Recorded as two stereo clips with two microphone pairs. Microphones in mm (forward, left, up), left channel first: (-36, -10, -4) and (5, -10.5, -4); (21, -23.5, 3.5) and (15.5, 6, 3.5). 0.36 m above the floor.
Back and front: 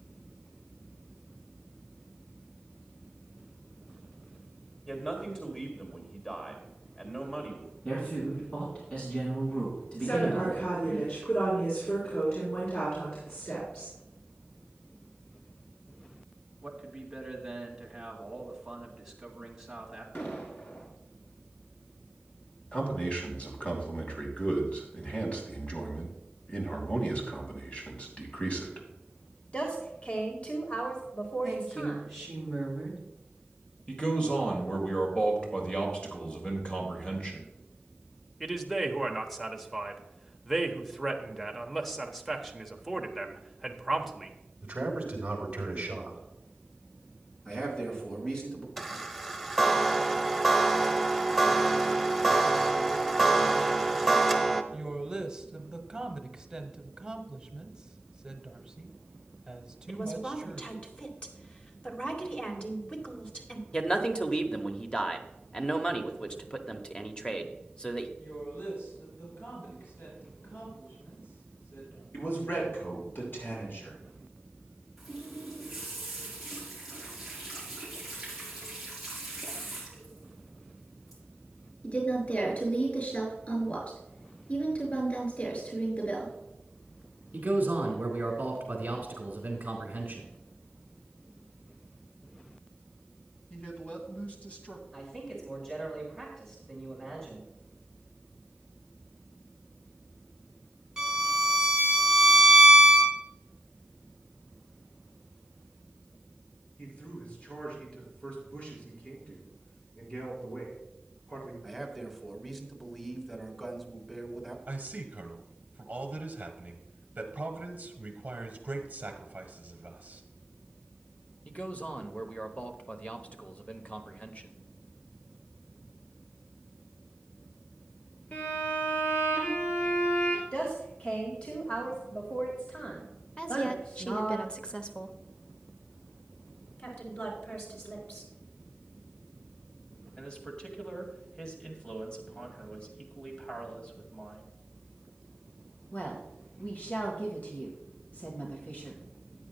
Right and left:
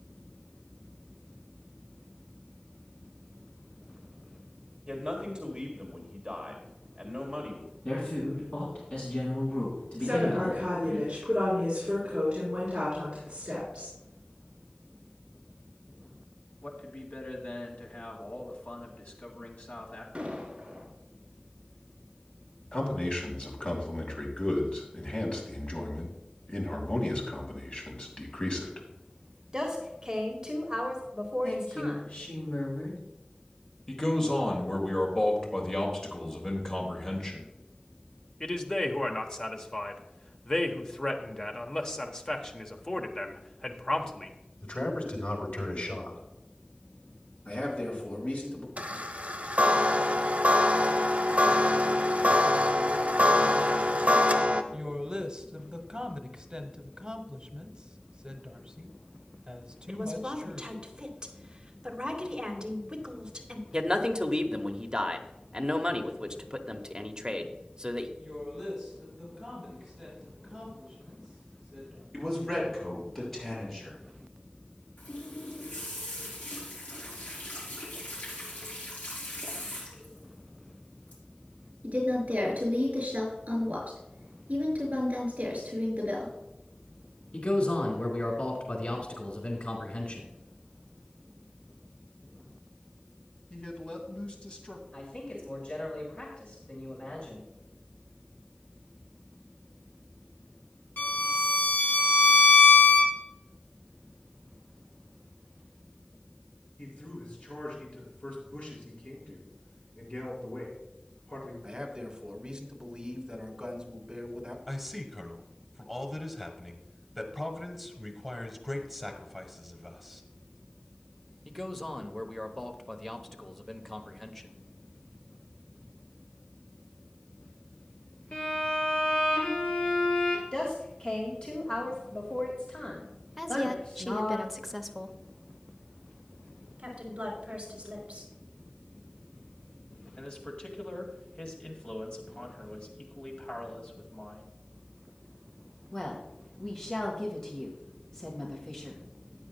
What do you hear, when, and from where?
4.9 s a man speaking: 125° left, 1.7 m
7.8 s a man speaking: 120° right, 3.5 m
10.0 s a woman speaking: 155° left, 4.5 m
16.6 s a man speaking: 80° right, 2.5 m
20.1 s an explosion: 160° left, 3.5 m
22.7 s a man speaking: 125° right, 3 m
29.5 s a woman speaking: 150° left, 1.6 m
31.4 s a woman speaking: 95° right, 5.5 m
33.9 s a man speaking: 135° right, 1.8 m
38.4 s a man speaking: 100° right, 1.0 m
44.6 s a man speaking: 60° right, 3.5 m
47.5 s a man speaking: 110° right, 4 m
48.8 s a chime: 100° left, 0.9 m
54.7 s a woman speaking: 70° left, 1.0 m
59.9 s a woman speaking: 145° left, 1.6 m
63.7 s a man speaking: 135° left, 1.0 m
68.2 s a woman speaking: 165° right, 6 m
72.1 s a man speaking: 155° right, 6 m
75.0 s a running tap: 85° right, 4.5 m
81.8 s a woman speaking: 130° left, 5.5 m
87.3 s a man speaking: 40° right, 4 m
93.5 s a woman speaking: 130° right, 2 m
94.9 s a man speaking: 105° right, 2 m
101.0 s a violin: 80° right, 1.7 m
106.8 s a man speaking: 120° right, 5 m
111.6 s a man speaking: 100° left, 1.5 m
114.7 s a man speaking: straight ahead, 1.1 m
121.5 s a man speaking: 155° right, 1.0 m
128.3 s a violin: 130° right, 2 m
130.5 s a woman speaking: 130° right, 1.9 m
133.4 s a woman speaking: 170° right, 0.9 m
136.8 s a woman speaking: 150° left, 4 m
140.2 s a man speaking: 120° right, 2 m
145.9 s a woman speaking: 150° right, 1.6 m